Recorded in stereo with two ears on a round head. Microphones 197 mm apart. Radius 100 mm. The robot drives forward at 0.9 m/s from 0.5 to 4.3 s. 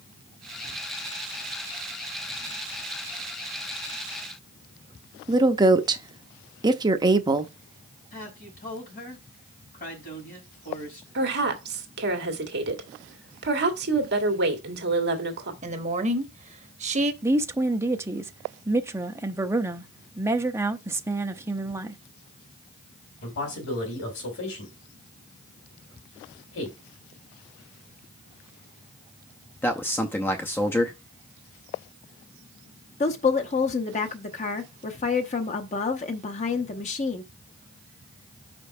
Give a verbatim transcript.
Little goat, if you're able. Have you told her? Cried Donia, forced. Perhaps, Kara hesitated. Perhaps you had better wait until eleven o'clock. In the morning, she... These twin deities, Mitra and Varuna, measured out the span of human life. And possibility of salvation. Hey. That was something like a soldier. Those bullet holes in the back of the car were fired from above and behind the machine.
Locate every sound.
5.3 s a woman speaking: 20° right (ahead or behind), 0.5 m
8.1 s a man speaking: 40° left (ahead or behind), 5 m
11.2 s a woman speaking: 50° right (ahead or behind), 1.8 m
15.6 s a woman speaking: 35° right (ahead or behind), 1.0 m
17.2 s a woman speaking: 10° right (ahead or behind), 0.7 m
23.2 s a man speaking: 65° left (ahead or behind), 3.5 m
29.6 s a man speaking: 10° left (ahead or behind), 0.7 m
33.0 s a woman speaking: 35° left (ahead or behind), 0.7 m